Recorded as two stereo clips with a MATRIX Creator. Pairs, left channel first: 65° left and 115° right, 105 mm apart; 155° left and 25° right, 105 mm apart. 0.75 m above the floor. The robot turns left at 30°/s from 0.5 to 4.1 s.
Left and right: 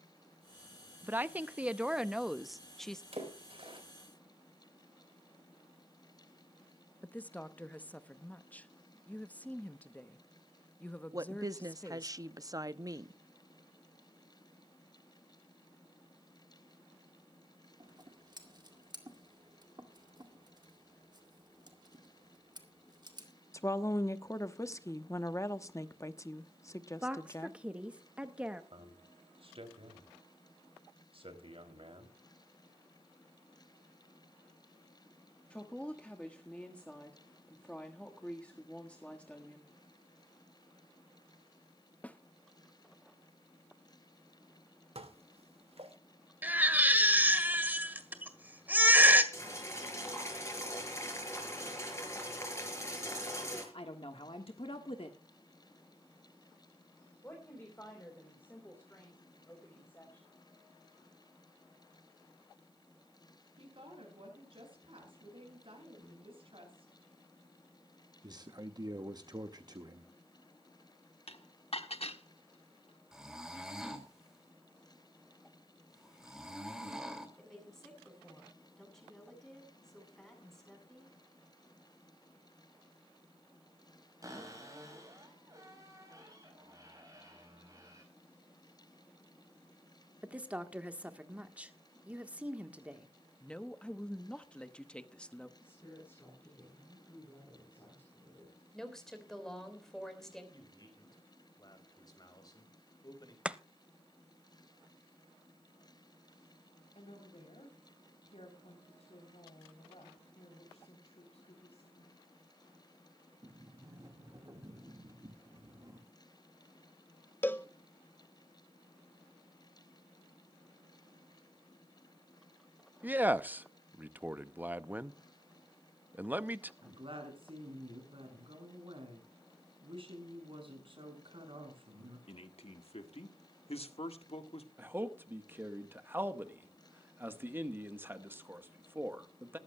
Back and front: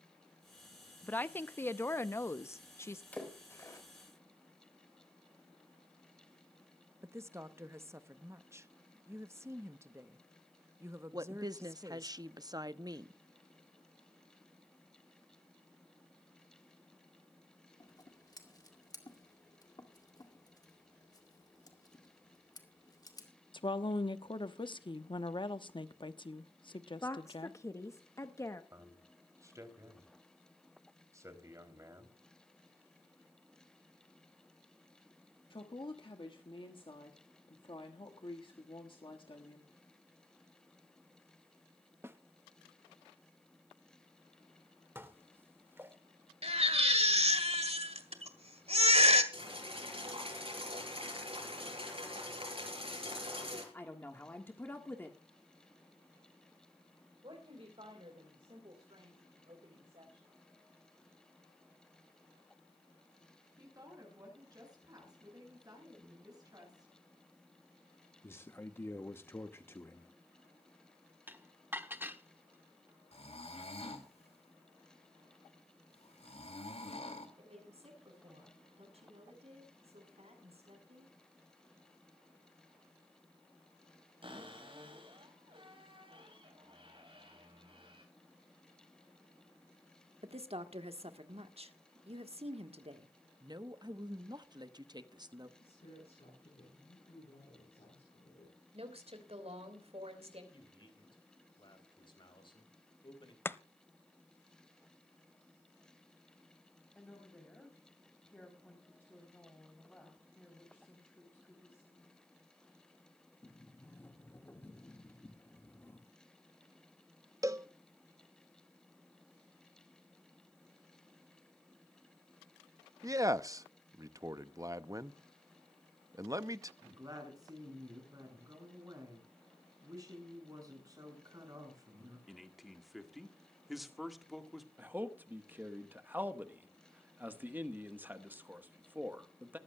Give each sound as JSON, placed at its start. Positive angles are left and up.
{"t": 1.0, "sound": "a woman speaking", "azimuth_deg": -155, "distance_m": 0.6}
{"t": 3.1, "sound": "a splash", "azimuth_deg": -125, "distance_m": 4.0}
{"t": 7.0, "sound": "a woman speaking", "azimuth_deg": 5, "distance_m": 0.8}
{"t": 11.1, "sound": "a woman speaking", "azimuth_deg": -65, "distance_m": 0.6}
{"t": 17.8, "sound": "scissors", "azimuth_deg": -155, "distance_m": 2.0}
{"t": 23.5, "sound": "a woman speaking", "azimuth_deg": 125, "distance_m": 0.9}
{"t": 27.0, "sound": "a woman speaking", "azimuth_deg": 180, "distance_m": 0.8}
{"t": 28.7, "sound": "a man speaking", "azimuth_deg": -85, "distance_m": 3.0}
{"t": 35.5, "sound": "a woman speaking", "azimuth_deg": 145, "distance_m": 1.4}
{"t": 42.0, "sound": "a snare drum", "azimuth_deg": 10, "distance_m": 0.7}
{"t": 45.0, "sound": "dishes clattering", "azimuth_deg": -90, "distance_m": 1.3}
{"t": 46.4, "sound": "a baby crying", "azimuth_deg": -40, "distance_m": 1.7}
{"t": 49.3, "sound": "boiling", "azimuth_deg": 5, "distance_m": 5.0}
{"t": 53.7, "sound": "a woman speaking", "azimuth_deg": 90, "distance_m": 1.5}
{"t": 57.2, "sound": "a woman speaking", "azimuth_deg": 0, "distance_m": 3.0}
{"t": 63.6, "sound": "a woman speaking", "azimuth_deg": -75, "distance_m": 10.0}
{"t": 68.2, "sound": "a man speaking", "azimuth_deg": -145, "distance_m": 0.8}
{"t": 71.3, "sound": "dishes clattering", "azimuth_deg": 45, "distance_m": 1.2}
{"t": 73.1, "sound": "snoring", "azimuth_deg": 165, "distance_m": 2.5}
{"t": 77.4, "sound": "a woman speaking", "azimuth_deg": -20, "distance_m": 8.0}
{"t": 84.2, "sound": "a cupboard door", "azimuth_deg": -55, "distance_m": 5.0}
{"t": 90.2, "sound": "a woman speaking", "azimuth_deg": -35, "distance_m": 1.3}
{"t": 93.4, "sound": "a woman speaking", "azimuth_deg": -10, "distance_m": 1.0}
{"t": 95.6, "sound": "a woman speaking", "azimuth_deg": 140, "distance_m": 8.0}
{"t": 98.7, "sound": "a woman speaking", "azimuth_deg": -15, "distance_m": 3.5}
{"t": 100.5, "sound": "a man speaking", "azimuth_deg": 120, "distance_m": 4.0}
{"t": 103.5, "sound": "chopping", "azimuth_deg": -175, "distance_m": 0.5}
{"t": 107.0, "sound": "a woman speaking", "azimuth_deg": 85, "distance_m": 3.5}
{"t": 113.4, "sound": "a sliding door", "azimuth_deg": -145, "distance_m": 1.3}
{"t": 117.4, "sound": "a cowbell", "azimuth_deg": 10, "distance_m": 0.6}
{"t": 123.0, "sound": "a man speaking", "azimuth_deg": -50, "distance_m": 0.6}
{"t": 126.8, "sound": "a woman speaking", "azimuth_deg": -80, "distance_m": 6.5}
{"t": 132.3, "sound": "a man speaking", "azimuth_deg": 65, "distance_m": 1.6}
{"t": 134.8, "sound": "a man speaking", "azimuth_deg": -75, "distance_m": 1.0}